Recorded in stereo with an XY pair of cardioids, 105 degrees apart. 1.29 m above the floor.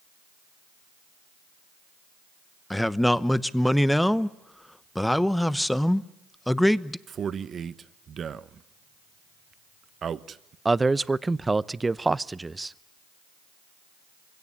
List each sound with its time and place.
2.7 s a man speaking: 5° left, 0.9 m
7.1 s a man speaking: 45° right, 1.1 m
10.7 s a man speaking: 20° right, 0.6 m